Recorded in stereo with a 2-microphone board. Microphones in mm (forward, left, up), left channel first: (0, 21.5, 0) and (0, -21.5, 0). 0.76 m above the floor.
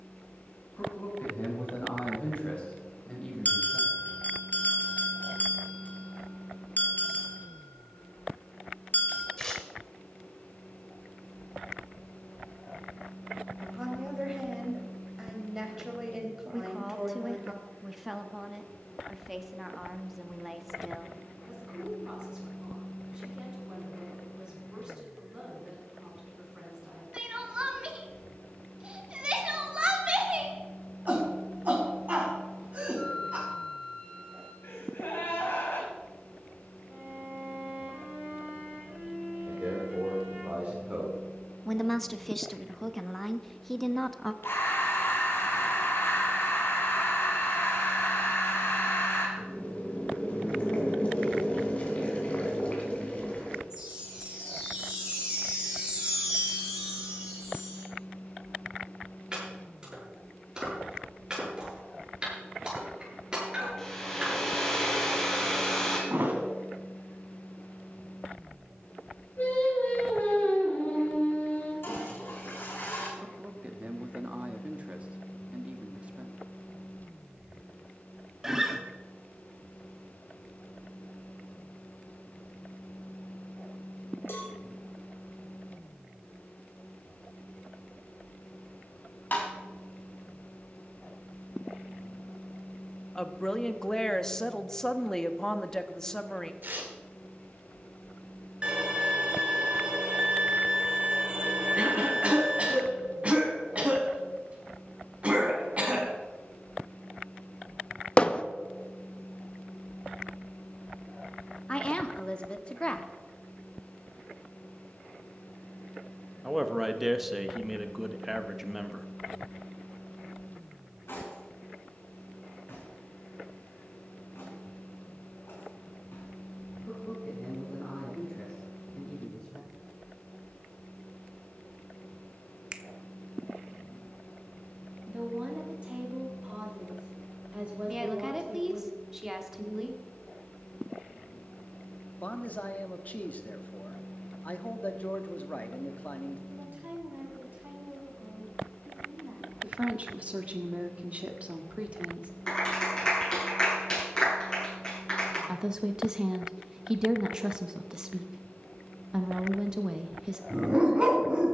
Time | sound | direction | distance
0.8 | a man speaking | 60° left (ahead or behind) | 6 m
3.5 | a bell | 45° left (ahead or behind) | 2.5 m
9.4 | tearing paper | 20° left (ahead or behind) | 2.5 m
13.6 | a woman speaking | 15° right (ahead or behind) | 3.5 m
16.5 | a woman speaking | centre (ahead or behind) | 1.3 m
21.5 | a woman speaking | 20° right (ahead or behind) | 6.5 m
27.1 | crying | 30° right (ahead or behind) | 1.9 m
31.1 | a shout | 45° right (ahead or behind) | 6.5 m
33.0 | a flute | 30° left (ahead or behind) | 2.5 m
34.6 | a gasp | 70° left (ahead or behind) | 6.5 m
36.9 | a violin | 35° right (ahead or behind) | 7.5 m
39.5 | a man speaking | 30° right (ahead or behind) | 3 m
41.6 | a woman speaking | 10° left (ahead or behind) | 0.9 m
44.4 | breathing | 75° left (ahead or behind) | 3 m
49.4 | boiling | 30° left (ahead or behind) | 3.5 m
53.7 | a chime | 15° right (ahead or behind) | 7 m
59.3 | chopping | 20° right (ahead or behind) | 8 m
63.8 | a hair dryer | 15° left (ahead or behind) | 4.5 m
66.1 | a thud | 60° right (ahead or behind) | 3 m
69.4 | singing | 50° left (ahead or behind) | 7 m
71.8 | a toilet flushing | 65° left (ahead or behind) | 6.5 m
73.2 | a man speaking | 35° right (ahead or behind) | 1.4 m
78.4 | a guitar | 15° right (ahead or behind) | 1.6 m
84.3 | a cowbell | 75° left (ahead or behind) | 3.5 m
89.3 | tapping | 50° left (ahead or behind) | 3.5 m
93.2 | a woman speaking | 15° left (ahead or behind) | 1.0 m
96.6 | tearing paper | 50° right (ahead or behind) | 2.5 m
98.6 | a violin | 30° right (ahead or behind) | 2.5 m
101.8 | a cough | 35° right (ahead or behind) | 5 m
108.2 | hammering | 30° left (ahead or behind) | 0.8 m
111.7 | a woman speaking | 30° left (ahead or behind) | 1.4 m
116.4 | a man speaking | 5° right (ahead or behind) | 1.0 m
121.1 | cutlery clinking | 80° left | 5 m
126.8 | a man speaking | 35° left (ahead or behind) | 6.5 m
132.7 | a finger snap | 20° right (ahead or behind) | 0.9 m
135.1 | a woman speaking | 25° right (ahead or behind) | 1.8 m
137.9 | a woman speaking | 10° right (ahead or behind) | 2 m
142.2 | a man speaking | 45° left (ahead or behind) | 1.2 m
146.5 | a woman speaking | 55° right (ahead or behind) | 6 m
149.6 | a woman speaking | 30° right (ahead or behind) | 1.6 m
152.5 | a clap | 25° left (ahead or behind) | 8 m
155.5 | a woman speaking | 20° right (ahead or behind) | 1.0 m
160.5 | a dog barking | 25° right (ahead or behind) | 3.5 m